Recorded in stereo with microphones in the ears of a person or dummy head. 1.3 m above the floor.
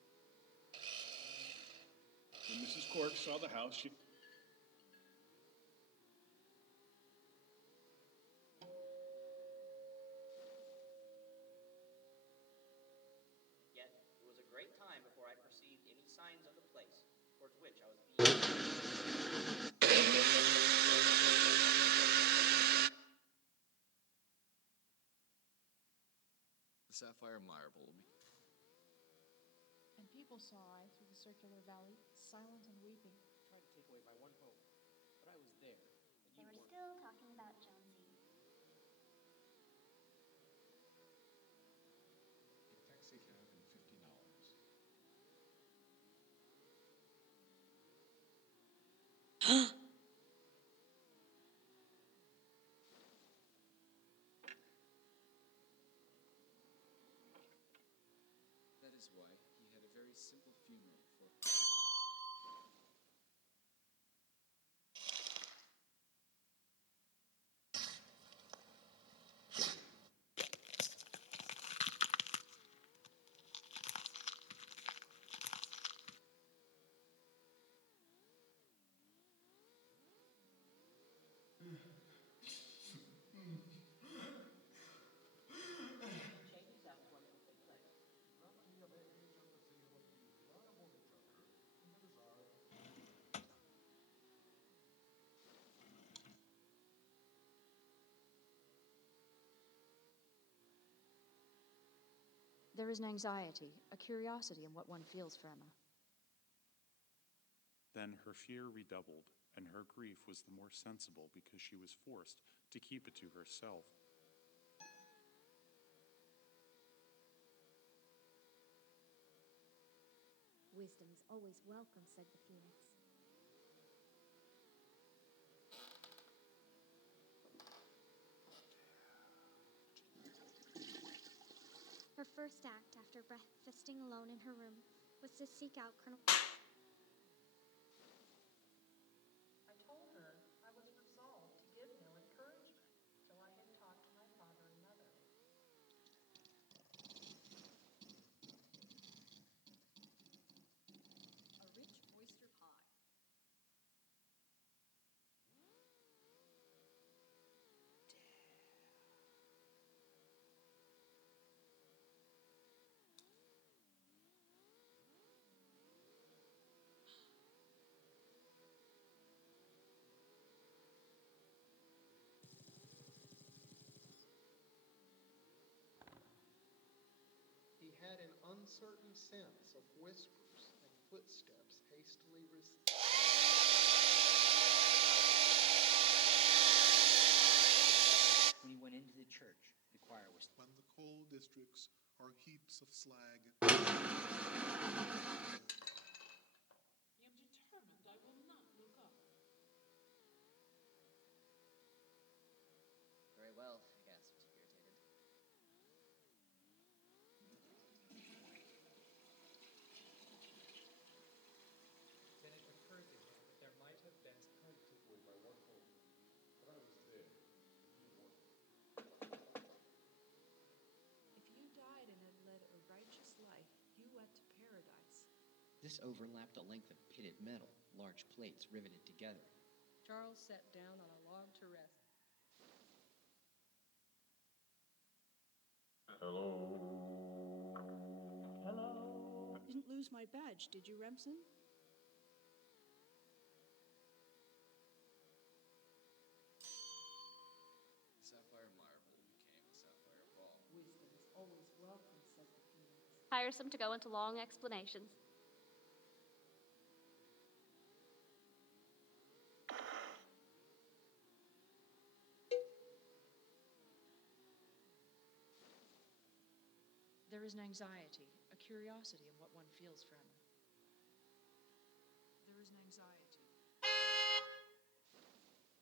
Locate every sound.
0.7 s a blender: 25° right (ahead or behind), 4.5 m
2.5 s a man speaking: 35° right (ahead or behind), 1.7 m
4.0 s a clink: 45° left (ahead or behind), 8.5 m
8.6 s a guitar: 40° right (ahead or behind), 2.5 m
13.7 s a man speaking: 10° right (ahead or behind), 4 m
18.2 s a drill: centre (ahead or behind), 0.6 m
19.8 s a blender: 55° right (ahead or behind), 0.8 m
26.9 s a man speaking: 80° left, 0.8 m
28.2 s a gunshot: 75° left (ahead or behind), 3.5 m
30.0 s a woman speaking: 25° left (ahead or behind), 1.3 m
33.5 s a man speaking: 30° left (ahead or behind), 1.7 m
36.4 s a woman speaking: 5° right (ahead or behind), 3 m
42.7 s a man speaking: 10° left (ahead or behind), 8.5 m
49.4 s a gasp: 30° right (ahead or behind), 0.5 m
54.4 s a clunk: 30° right (ahead or behind), 1.1 m
58.8 s a man speaking: 75° left (ahead or behind), 2 m
61.4 s a bell: 10° left (ahead or behind), 1.7 m
65.0 s crumpling: 25° right (ahead or behind), 7 m
67.7 s a whoosh: 25° right (ahead or behind), 2.0 m
70.4 s tearing paper: 35° left (ahead or behind), 0.6 m
81.6 s crying: 40° left (ahead or behind), 10 m
86.4 s a man speaking: 25° left (ahead or behind), 3.5 m
88.2 s a man speaking: 25° left (ahead or behind), 7.5 m
92.7 s a drawer: 40° left (ahead or behind), 0.8 m
96.2 s chewing: 5° left (ahead or behind), 2 m
102.7 s a woman speaking: 20° left (ahead or behind), 0.6 m
107.9 s a man speaking: 50° left (ahead or behind), 0.6 m
114.8 s a guitar: 30° left (ahead or behind), 9.5 m
120.7 s a woman speaking: 50° right (ahead or behind), 0.7 m
125.7 s footsteps: 5° left (ahead or behind), 2.5 m; by 128.6 s 20° left (ahead or behind), 5.5 m
128.7 s whispering: 80° left, 4.5 m
130.2 s a toilet flushing: 20° right (ahead or behind), 0.9 m
132.2 s a woman speaking: 20° right (ahead or behind), 0.5 m
136.3 s a clap: 85° left, 0.9 m
139.7 s a woman speaking: 15° left (ahead or behind), 7 m
145.9 s tape being pulled: 25° right (ahead or behind), 9 m
151.6 s a woman speaking: 85° left, 2.5 m
158.1 s whispering: 45° left (ahead or behind), 2.5 m
163.2 s chewing: 65° left (ahead or behind), 3 m
167.0 s whispering: 25° right (ahead or behind), 1.7 m
172.4 s a gunshot: 10° left (ahead or behind), 0.5 m
176.0 s a door slam: 10° right (ahead or behind), 2.5 m
177.8 s a woman speaking: 5° left (ahead or behind), 4 m
182.9 s a hair dryer: 35° right (ahead or behind), 0.6 m
188.6 s a man speaking: 10° left (ahead or behind), 1.7 m
190.6 s a man speaking: 60° right (ahead or behind), 1.3 m
193.6 s a drill: 5° right (ahead or behind), 1.0 m
195.7 s dishes clattering: 80° left, 3.5 m
197.2 s a woman speaking: 35° left (ahead or behind), 3.5 m
203.4 s a man speaking: 15° right (ahead or behind), 1.6 m
207.4 s a toilet flushing: 10° left (ahead or behind), 8.5 m
212.4 s a man speaking: 20° left (ahead or behind), 6 m
214.6 s a man speaking: 20° left (ahead or behind), 5 m
219.0 s knocking: 10° left (ahead or behind), 2 m
221.4 s a woman speaking: 65° right (ahead or behind), 1.2 m
225.8 s a man speaking: 40° right (ahead or behind), 1.3 m
230.1 s a woman speaking: 70° left (ahead or behind), 1.0 m
236.1 s singing: 25° left (ahead or behind), 2.5 m
239.7 s a woman speaking: 30° right (ahead or behind), 0.5 m
246.6 s a bell: 15° right (ahead or behind), 9 m
248.2 s a man speaking: 55° left (ahead or behind), 3 m
250.7 s a woman speaking: 25° left (ahead or behind), 2.5 m
253.3 s a woman speaking: 10° left (ahead or behind), 0.6 m
259.7 s a gunshot: 65° right (ahead or behind), 1.4 m
262.5 s a cowbell: 35° left (ahead or behind), 0.9 m
267.3 s a woman speaking: centre (ahead or behind), 1.8 m
272.4 s a woman speaking: 85° left, 1.9 m
273.8 s a car horn: 5° left (ahead or behind), 3 m